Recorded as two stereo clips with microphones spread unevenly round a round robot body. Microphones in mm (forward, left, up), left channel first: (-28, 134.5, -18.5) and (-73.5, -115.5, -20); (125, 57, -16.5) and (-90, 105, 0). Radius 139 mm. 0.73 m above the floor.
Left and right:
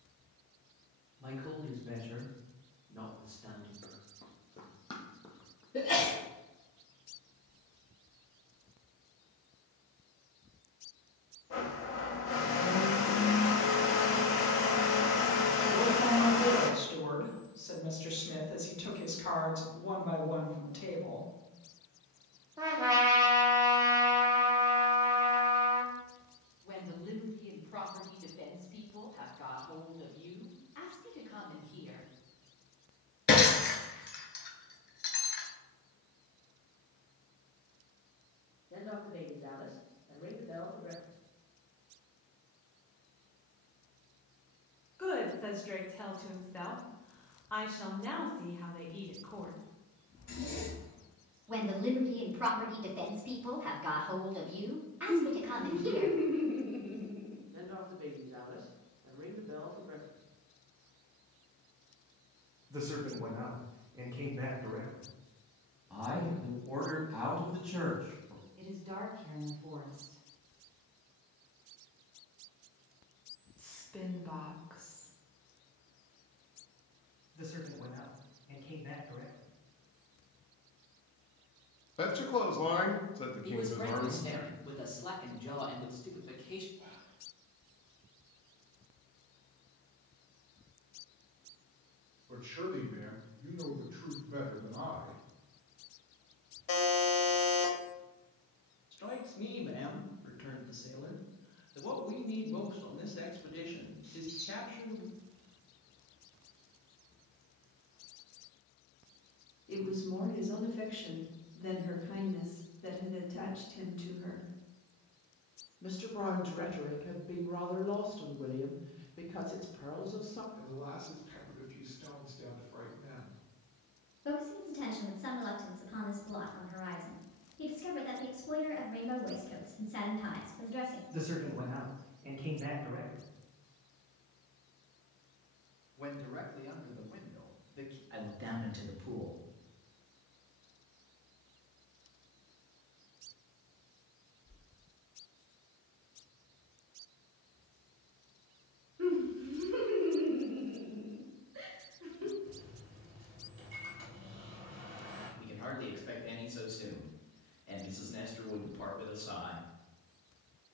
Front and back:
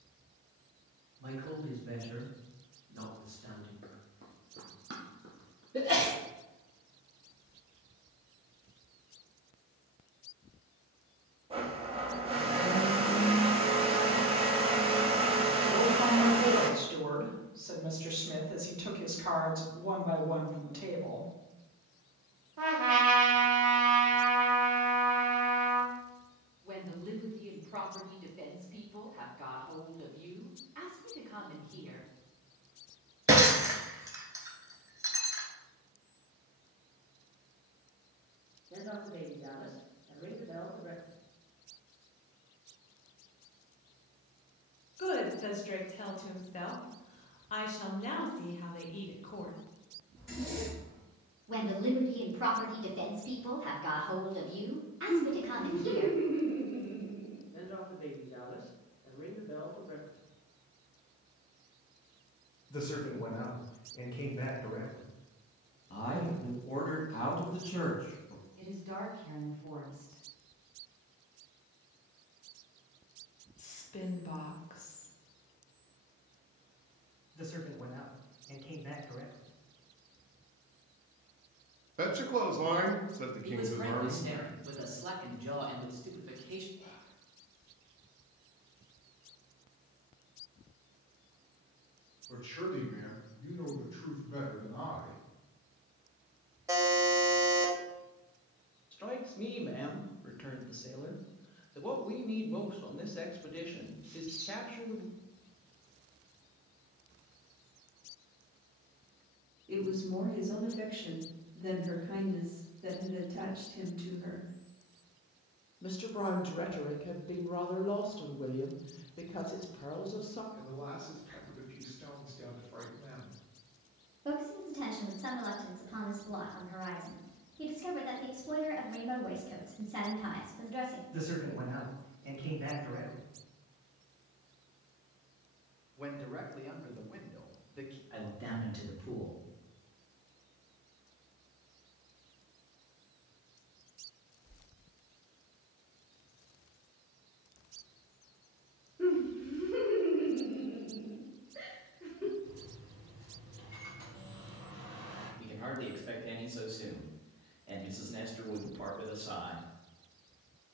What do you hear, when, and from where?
1.2 s a man speaking: straight behind, 1.6 m
3.8 s running footsteps: 120° left, 1.6 m; by 5.6 s straight behind, 1.1 m
5.7 s a sneeze: 130° left, 1.6 m
11.5 s a blender: 100° left, 0.6 m
15.7 s a woman speaking: 120° left, 1.6 m
22.6 s a trumpet: straight behind, 0.7 m
26.6 s a woman speaking: 120° left, 1.8 m
33.3 s breaking glass: 105° left, 0.8 m
38.7 s a woman speaking: 115° left, 1.6 m
45.0 s a woman speaking: straight ahead, 0.6 m
50.2 s a zipper: 75° left, 1.8 m
51.5 s a woman speaking: straight behind, 1.6 m
55.1 s laughter: 175° left, 1.2 m
57.5 s a woman speaking: 70° right, 0.8 m
62.7 s a man speaking: 40° right, 0.7 m
65.9 s a man speaking: 20° right, 1.0 m
68.6 s a woman speaking: 165° right, 1.6 m
73.6 s a woman speaking: 5° right, 0.7 m
77.3 s a man speaking: 75° left, 1.8 m
82.0 s a man speaking: 135° left, 0.7 m
83.5 s a man speaking: 150° left, 1.4 m
86.8 s whispering: 55° right, 0.6 m
92.3 s a man speaking: 70° right, 1.3 m
96.7 s a buzzer: 95° left, 0.7 m
98.9 s a woman speaking: 65° left, 1.0 m
104.0 s a squeak: 160° left, 1.5 m
109.7 s a woman speaking: 120° left, 1.9 m
115.8 s a woman speaking: 25° left, 0.6 m
120.5 s a woman speaking: 80° left, 1.3 m
124.2 s a woman speaking: 100° left, 1.0 m
131.1 s a man speaking: 150° right, 1.7 m
136.0 s a man speaking: 80° left, 0.9 m
138.1 s a man speaking: 120° right, 0.9 m
144.4 s a whoosh: 95° left, 1.2 m
149.0 s laughter: 110° right, 1.0 m
152.4 s a microwave: 140° right, 1.4 m
155.4 s a man speaking: 105° left, 1.8 m